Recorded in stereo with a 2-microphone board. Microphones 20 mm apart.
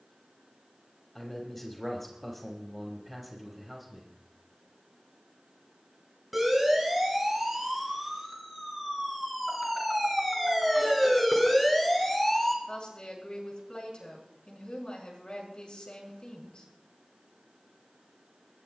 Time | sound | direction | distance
1.1 | a man speaking | 15° left (ahead or behind) | 5.5 m
6.3 | a siren | 5° right (ahead or behind) | 9.5 m
12.7 | a woman speaking | 50° left (ahead or behind) | 7 m